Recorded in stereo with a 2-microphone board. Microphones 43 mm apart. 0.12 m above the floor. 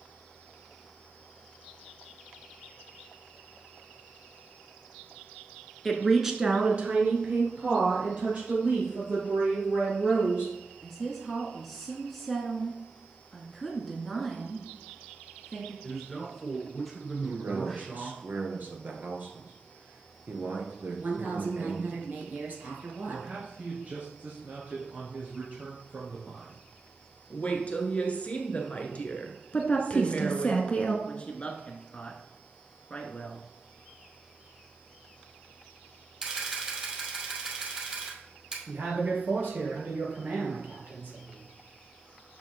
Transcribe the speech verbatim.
It reached down a tiny pink paw and touched a leaf of the brave red rose. As his heart was so set on it, I couldn't deny him. Thinking, it is doubtful which would have been the more shock. Squareness of the houses. He liked their one thousand nine hundred eight years after what? Perhaps he had just dismounted on his return from the mine. Wait till he has seen them, my dear. But Baptista said the elk when she loved him thought, right well. You have a good force here under your command, my captain, said he.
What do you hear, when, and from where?
5.8 s a woman speaking: 5° left (ahead or behind), 1.4 m; by 10.5 s 40° right (ahead or behind), 6 m
10.8 s a woman speaking: centre (ahead or behind), 1.5 m
15.8 s a man speaking: 5° left (ahead or behind), 1.9 m
17.2 s a man speaking: 50° right (ahead or behind), 1.8 m
21.0 s a woman speaking: 50° right (ahead or behind), 2.5 m
23.1 s a man speaking: 40° right (ahead or behind), 1.9 m
27.3 s a woman speaking: 35° left (ahead or behind), 1.5 m
29.5 s a woman speaking: 30° left (ahead or behind), 1.2 m
31.1 s a man speaking: 30° left (ahead or behind), 1.1 m
36.2 s a camera shutter: 20° right (ahead or behind), 2.5 m
38.7 s a man speaking: 60° right (ahead or behind), 3 m